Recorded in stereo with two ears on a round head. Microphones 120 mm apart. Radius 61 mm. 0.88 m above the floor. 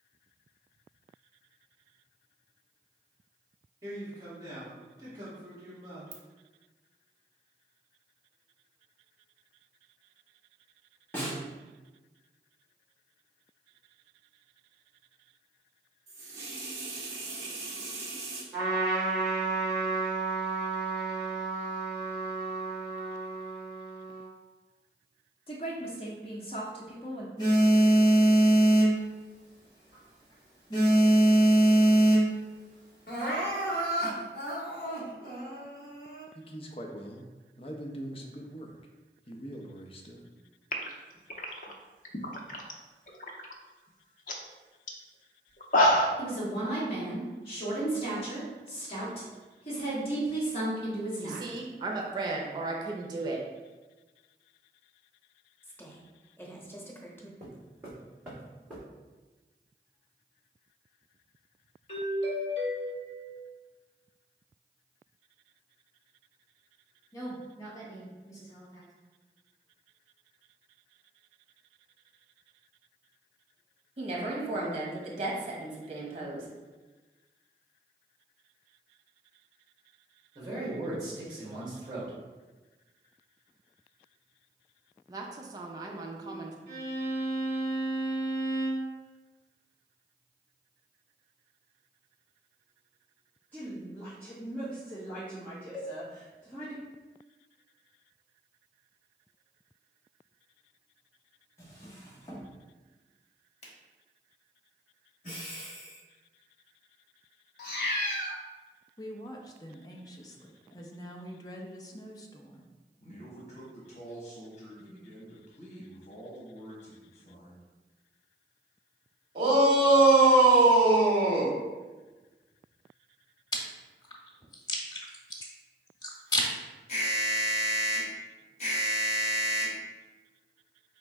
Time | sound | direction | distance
3.8 | a man speaking | 25° right (ahead or behind) | 1.7 m
6.1 | a ringtone | 70° right (ahead or behind) | 0.8 m
11.1 | a snare drum | 15° left (ahead or behind) | 1.3 m
16.1 | a running tap | 25° right (ahead or behind) | 1.3 m
18.5 | a trumpet | 5° right (ahead or behind) | 2.0 m
25.5 | a woman speaking | 45° left (ahead or behind) | 0.7 m
27.4 | a phone buzzing | 30° left (ahead or behind) | 1.6 m
33.1 | crying | 75° left (ahead or behind) | 1.0 m
36.4 | a man speaking | 40° left (ahead or behind) | 0.5 m
40.7 | a gasp | 65° left (ahead or behind) | 0.6 m
46.2 | a woman speaking | 45° left (ahead or behind) | 1.8 m
51.2 | a woman speaking | 30° right (ahead or behind) | 0.6 m
55.6 | a woman speaking | 15° left (ahead or behind) | 0.9 m
57.4 | footsteps | 30° right (ahead or behind) | 1.9 m
61.9 | a doorbell | 40° left (ahead or behind) | 1.8 m
67.1 | a woman speaking | 25° left (ahead or behind) | 1.2 m
74.0 | a woman speaking | 40° right (ahead or behind) | 1.2 m
80.3 | a man speaking | 30° right (ahead or behind) | 1.8 m
85.1 | a woman speaking | 25° right (ahead or behind) | 0.6 m
86.7 | a violin | 55° right (ahead or behind) | 2.0 m
93.5 | a woman speaking | 15° left (ahead or behind) | 1.6 m
95.7 | a cowbell | 10° right (ahead or behind) | 1.2 m
101.6 | a drawer | 20° left (ahead or behind) | 0.9 m
103.6 | a finger snap | 50° left (ahead or behind) | 1.1 m
105.2 | breathing | 45° left (ahead or behind) | 1.8 m
107.6 | a cat meowing | 85° left | 0.9 m
109.0 | a woman speaking | 25° left (ahead or behind) | 0.5 m
113.0 | a man speaking | 55° left (ahead or behind) | 1.0 m
119.3 | a shout | 40° right (ahead or behind) | 1.9 m
123.5 | chewing | 30° left (ahead or behind) | 0.8 m
126.9 | an alarm | 50° left (ahead or behind) | 1.4 m